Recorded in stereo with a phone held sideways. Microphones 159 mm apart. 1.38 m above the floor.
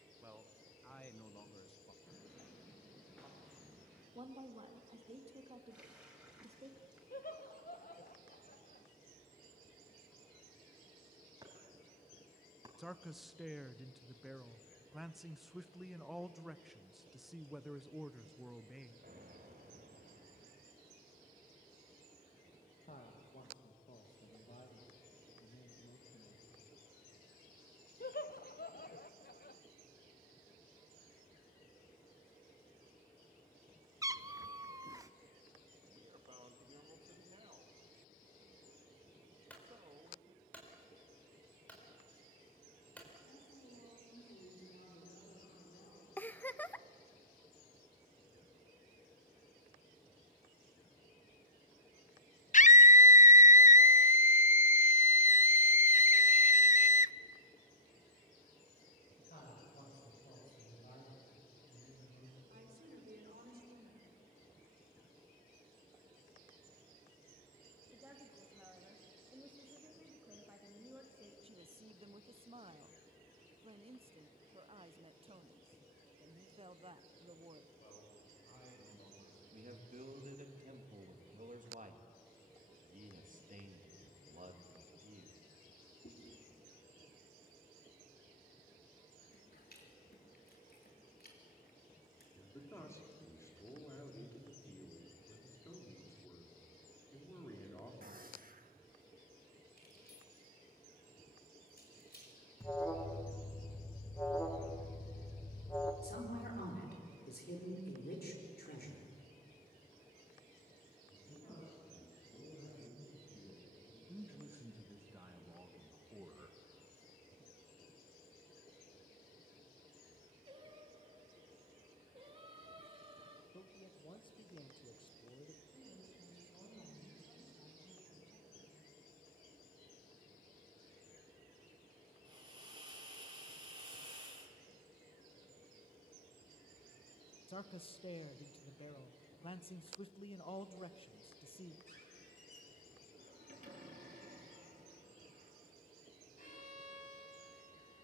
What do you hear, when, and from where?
0.2 s a man speaking: 15° right (ahead or behind), 1.2 m; by 1.9 s 45° left (ahead or behind), 0.9 m
2.0 s footsteps: 10° left (ahead or behind), 6.5 m; by 4.0 s centre (ahead or behind), 7 m
4.2 s a woman speaking: 40° right (ahead or behind), 2 m
5.7 s a running tap: 5° right (ahead or behind), 4.5 m
7.1 s laughter: 65° left (ahead or behind), 1.4 m
11.4 s chopping: 25° right (ahead or behind), 3 m
12.8 s a man speaking: centre (ahead or behind), 0.6 m
19.0 s an explosion: 75° right (ahead or behind), 3 m
22.8 s a man speaking: 55° left (ahead or behind), 2.0 m
28.0 s laughter: 75° left (ahead or behind), 0.6 m
34.0 s a cat meowing: 20° right (ahead or behind), 0.6 m
35.9 s a man speaking: 35° right (ahead or behind), 1.9 m
39.5 s a clunk: 10° left (ahead or behind), 4 m
43.2 s a woman speaking: 85° left, 4.5 m
46.2 s a giggle: 10° left (ahead or behind), 0.6 m
52.5 s a scream: 50° left (ahead or behind), 0.5 m
59.3 s a man speaking: 60° left (ahead or behind), 5.5 m
62.5 s a woman speaking: 85° right, 4.5 m
67.9 s a woman speaking: 10° right (ahead or behind), 2 m
71.4 s a woman speaking: 40° right (ahead or behind), 0.7 m
77.8 s a man speaking: 50° left (ahead or behind), 6.5 m
79.5 s a man speaking: 55° right (ahead or behind), 2.5 m
86.0 s chewing: 75° left (ahead or behind), 3.5 m
92.3 s a man speaking: 20° left (ahead or behind), 3.5 m
98.0 s a gunshot: 65° right (ahead or behind), 1.3 m
99.8 s keys jangling: 80° left, 5 m
102.6 s an alarm: 20° left (ahead or behind), 2 m
106.0 s a woman speaking: 85° left, 4.5 m
111.1 s a man speaking: 45° left (ahead or behind), 9.5 m
114.1 s a man speaking: 15° right (ahead or behind), 1.6 m
120.5 s singing: 35° right (ahead or behind), 1.6 m
123.5 s a man speaking: 30° left (ahead or behind), 1.1 m
125.7 s a woman speaking: 20° left (ahead or behind), 8.5 m
132.2 s a hiss: 30° right (ahead or behind), 3.5 m
137.5 s a man speaking: 35° left (ahead or behind), 0.8 m
141.9 s a squeak: 50° right (ahead or behind), 7.5 m
146.4 s a violin: 55° left (ahead or behind), 9 m